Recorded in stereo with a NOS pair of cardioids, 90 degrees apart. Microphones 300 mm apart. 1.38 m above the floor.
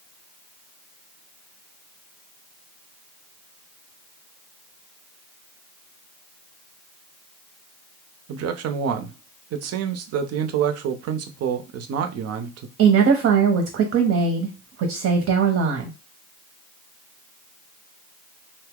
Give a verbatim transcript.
Objection one. It seems that the intellectual principle is not yuan to... Another fire was quickly made, which saved our life.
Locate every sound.
8.3 s a man speaking: 60° right, 0.6 m
12.8 s a woman speaking: 55° right, 0.7 m